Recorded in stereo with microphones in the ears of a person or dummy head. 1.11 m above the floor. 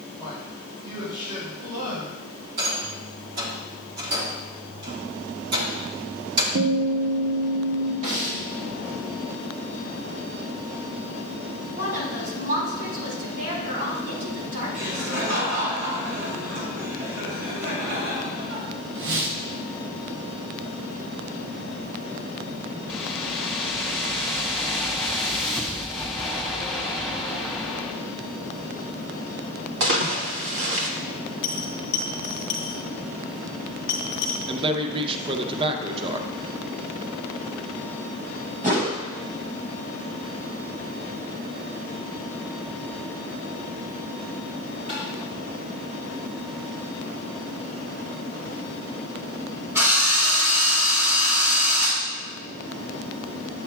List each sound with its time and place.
0.2 s a man speaking: 20° right (ahead or behind), 3.5 m
2.6 s a rattle: 50° right (ahead or behind), 1.6 m
6.5 s a guitar: 55° right (ahead or behind), 1.1 m
8.0 s a snare drum: 35° right (ahead or behind), 3.5 m
11.7 s a woman speaking: 60° right (ahead or behind), 4 m
14.7 s laughter: 65° right (ahead or behind), 3.5 m
18.9 s a whoosh: 65° right (ahead or behind), 0.8 m
22.9 s a whoosh: 10° left (ahead or behind), 0.6 m
29.8 s a splash: 70° right (ahead or behind), 1.4 m
31.4 s a dropped coin: 35° left (ahead or behind), 1.3 m
34.5 s a man speaking: 35° right (ahead or behind), 0.6 m
38.6 s a whoosh: 30° right (ahead or behind), 1.1 m
44.9 s tapping: 30° right (ahead or behind), 3.5 m
49.8 s a drill: 10° right (ahead or behind), 3.5 m